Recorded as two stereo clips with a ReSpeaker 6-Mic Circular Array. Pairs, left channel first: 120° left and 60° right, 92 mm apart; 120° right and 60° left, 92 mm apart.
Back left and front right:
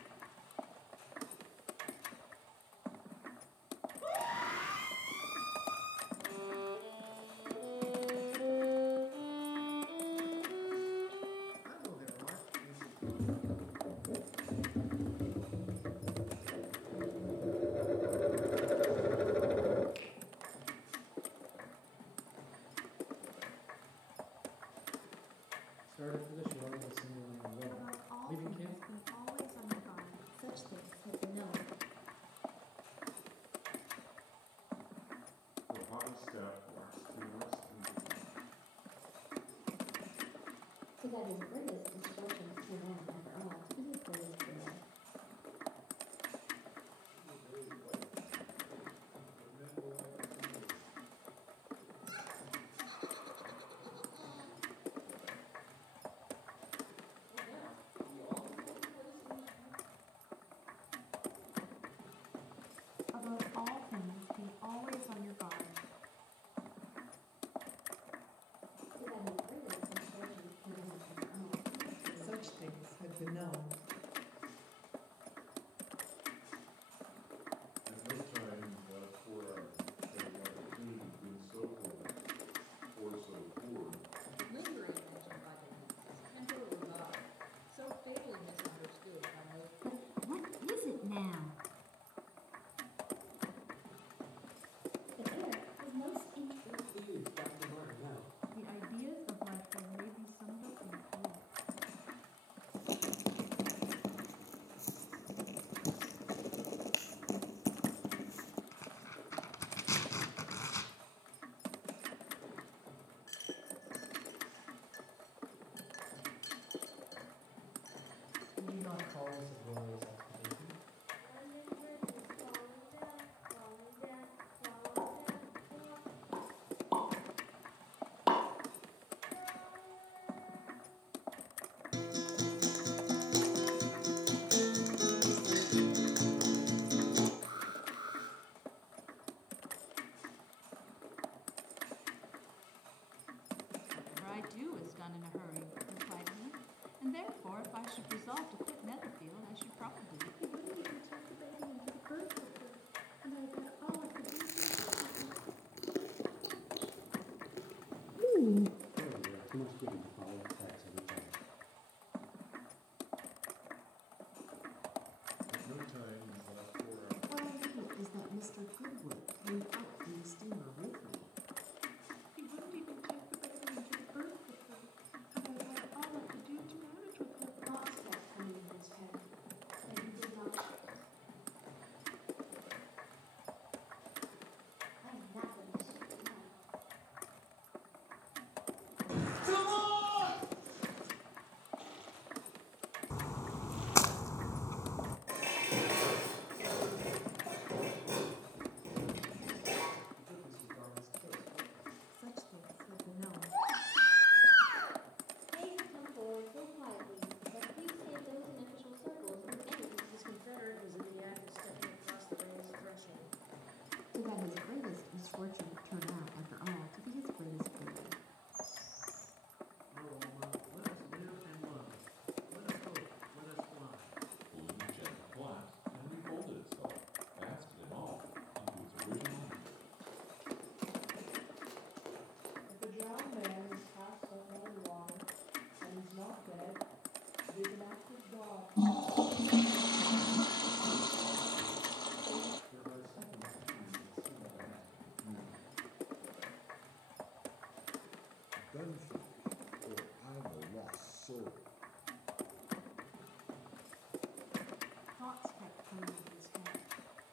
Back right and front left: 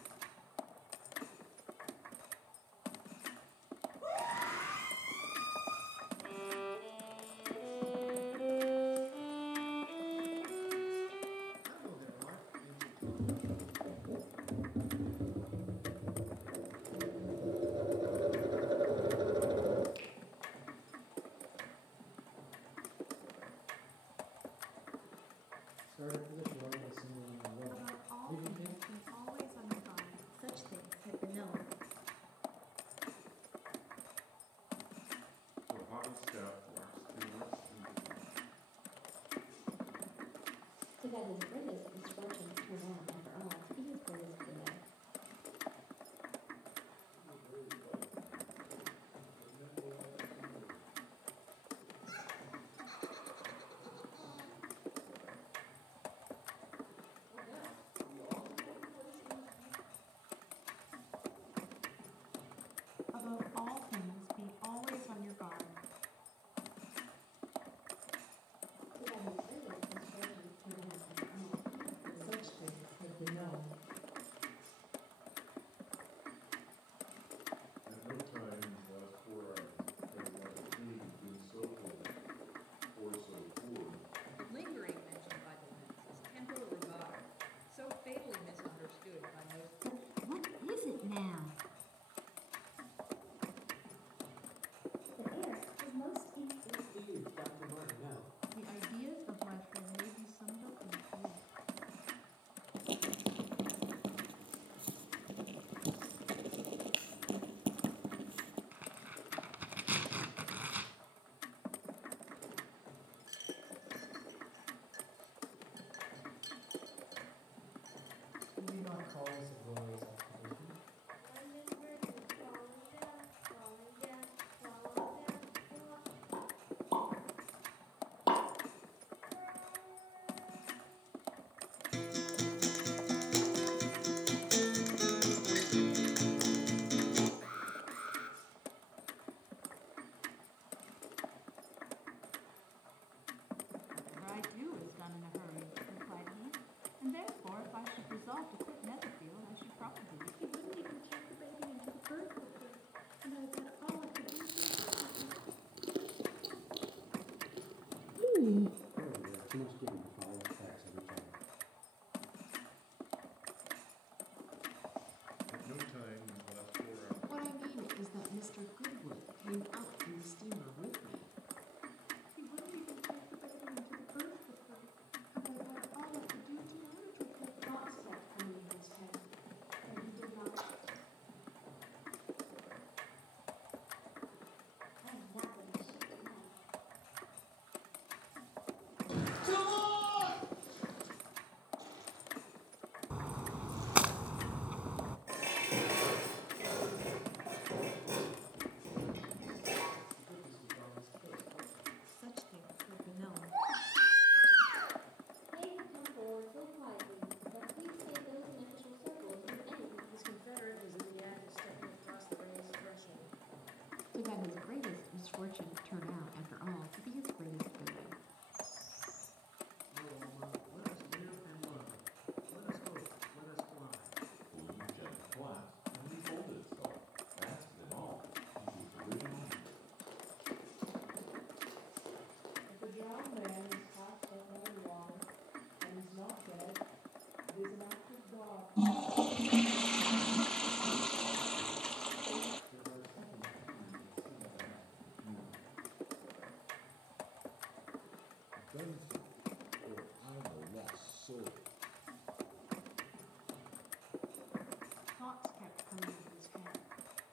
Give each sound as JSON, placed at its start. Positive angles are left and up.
{"t": 4.0, "sound": "a scream", "azimuth_deg": -170, "distance_m": 2.0}
{"t": 6.2, "sound": "a violin", "azimuth_deg": -30, "distance_m": 1.2}
{"t": 11.6, "sound": "a man speaking", "azimuth_deg": 80, "distance_m": 2.5}
{"t": 13.0, "sound": "tapping", "azimuth_deg": 45, "distance_m": 1.3}
{"t": 19.9, "sound": "a finger snap", "azimuth_deg": 30, "distance_m": 4.5}
{"t": 25.9, "sound": "a man speaking", "azimuth_deg": 35, "distance_m": 2.5}
{"t": 27.7, "sound": "a woman speaking", "azimuth_deg": 110, "distance_m": 1.9}
{"t": 30.3, "sound": "a woman speaking", "azimuth_deg": 140, "distance_m": 2.5}
{"t": 35.7, "sound": "a man speaking", "azimuth_deg": 130, "distance_m": 3.0}
{"t": 41.0, "sound": "a woman speaking", "azimuth_deg": 160, "distance_m": 5.0}
{"t": 47.1, "sound": "a man speaking", "azimuth_deg": -140, "distance_m": 8.0}
{"t": 51.9, "sound": "laughter", "azimuth_deg": -85, "distance_m": 3.0}
{"t": 57.3, "sound": "a man speaking", "azimuth_deg": 130, "distance_m": 5.0}
{"t": 63.1, "sound": "a woman speaking", "azimuth_deg": -50, "distance_m": 1.7}
{"t": 69.0, "sound": "a woman speaking", "azimuth_deg": -75, "distance_m": 7.0}
{"t": 72.2, "sound": "a woman speaking", "azimuth_deg": -145, "distance_m": 3.0}
{"t": 77.9, "sound": "a man speaking", "azimuth_deg": -135, "distance_m": 8.0}
{"t": 84.4, "sound": "a woman speaking", "azimuth_deg": -30, "distance_m": 3.0}
{"t": 89.8, "sound": "a woman speaking", "azimuth_deg": -5, "distance_m": 1.3}
{"t": 95.2, "sound": "a woman speaking", "azimuth_deg": -60, "distance_m": 4.5}
{"t": 96.7, "sound": "a man speaking", "azimuth_deg": 170, "distance_m": 5.5}
{"t": 98.5, "sound": "a woman speaking", "azimuth_deg": -15, "distance_m": 1.2}
{"t": 102.7, "sound": "writing", "azimuth_deg": 70, "distance_m": 0.7}
{"t": 108.7, "sound": "tearing paper", "azimuth_deg": 115, "distance_m": 0.9}
{"t": 113.3, "sound": "a clink", "azimuth_deg": 85, "distance_m": 1.4}
{"t": 118.6, "sound": "a man speaking", "azimuth_deg": 20, "distance_m": 5.0}
{"t": 121.2, "sound": "singing", "azimuth_deg": 175, "distance_m": 3.0}
{"t": 125.0, "sound": "a pop", "azimuth_deg": -140, "distance_m": 3.0}
{"t": 129.3, "sound": "a flute", "azimuth_deg": 85, "distance_m": 4.0}
{"t": 131.9, "sound": "a guitar", "azimuth_deg": -30, "distance_m": 1.3}
{"t": 137.4, "sound": "an alarm", "azimuth_deg": -45, "distance_m": 1.7}
{"t": 143.9, "sound": "a woman speaking", "azimuth_deg": 35, "distance_m": 1.4}
{"t": 150.4, "sound": "a woman speaking", "azimuth_deg": 170, "distance_m": 2.0}
{"t": 154.3, "sound": "chewing", "azimuth_deg": 65, "distance_m": 0.8}
{"t": 159.0, "sound": "a man speaking", "azimuth_deg": 80, "distance_m": 3.0}
{"t": 165.5, "sound": "a man speaking", "azimuth_deg": -45, "distance_m": 2.5}
{"t": 167.2, "sound": "a woman speaking", "azimuth_deg": -40, "distance_m": 1.7}
{"t": 172.4, "sound": "a woman speaking", "azimuth_deg": -125, "distance_m": 2.0}
{"t": 177.7, "sound": "a woman speaking", "azimuth_deg": -90, "distance_m": 7.5}
{"t": 180.6, "sound": "a splash", "azimuth_deg": 10, "distance_m": 1.7}
{"t": 185.0, "sound": "a woman speaking", "azimuth_deg": -115, "distance_m": 6.5}
{"t": 189.1, "sound": "a shout", "azimuth_deg": -125, "distance_m": 7.5}
{"t": 191.8, "sound": "crushing", "azimuth_deg": 20, "distance_m": 3.5}
{"t": 193.1, "sound": "a splash", "azimuth_deg": 125, "distance_m": 0.5}
{"t": 195.3, "sound": "dishes clattering", "azimuth_deg": 0, "distance_m": 2.5}
{"t": 200.2, "sound": "a man speaking", "azimuth_deg": -115, "distance_m": 8.0}
{"t": 202.1, "sound": "a woman speaking", "azimuth_deg": 155, "distance_m": 1.7}
{"t": 203.5, "sound": "a baby crying", "azimuth_deg": 85, "distance_m": 1.2}
{"t": 205.5, "sound": "a woman speaking", "azimuth_deg": 25, "distance_m": 5.0}
{"t": 210.1, "sound": "a woman speaking", "azimuth_deg": -90, "distance_m": 2.5}
{"t": 214.1, "sound": "a woman speaking", "azimuth_deg": -50, "distance_m": 1.5}
{"t": 218.5, "sound": "a bird", "azimuth_deg": -80, "distance_m": 2.5}
{"t": 219.9, "sound": "a man speaking", "azimuth_deg": -105, "distance_m": 1.9}
{"t": 224.5, "sound": "a man speaking", "azimuth_deg": -65, "distance_m": 5.5}
{"t": 229.7, "sound": "running footsteps", "azimuth_deg": -140, "distance_m": 6.5}
{"t": 232.7, "sound": "a woman speaking", "azimuth_deg": -155, "distance_m": 3.5}
{"t": 238.8, "sound": "a toilet flushing", "azimuth_deg": 155, "distance_m": 0.8}
{"t": 242.7, "sound": "a man speaking", "azimuth_deg": -105, "distance_m": 8.0}
{"t": 248.6, "sound": "a man speaking", "azimuth_deg": 70, "distance_m": 2.0}
{"t": 255.2, "sound": "a woman speaking", "azimuth_deg": -60, "distance_m": 1.7}